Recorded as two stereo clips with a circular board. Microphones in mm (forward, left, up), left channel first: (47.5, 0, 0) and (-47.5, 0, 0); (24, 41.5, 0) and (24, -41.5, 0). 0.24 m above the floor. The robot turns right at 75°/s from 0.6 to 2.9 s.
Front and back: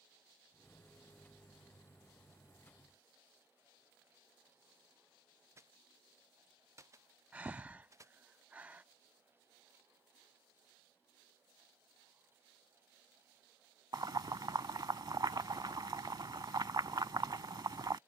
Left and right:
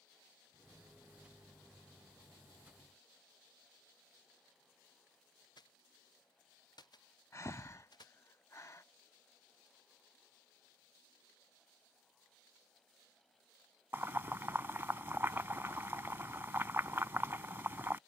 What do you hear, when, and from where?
5.6 s footsteps: 120° left; by 8.1 s 125° left
7.3 s breathing: 115° left
13.9 s boiling: 145° right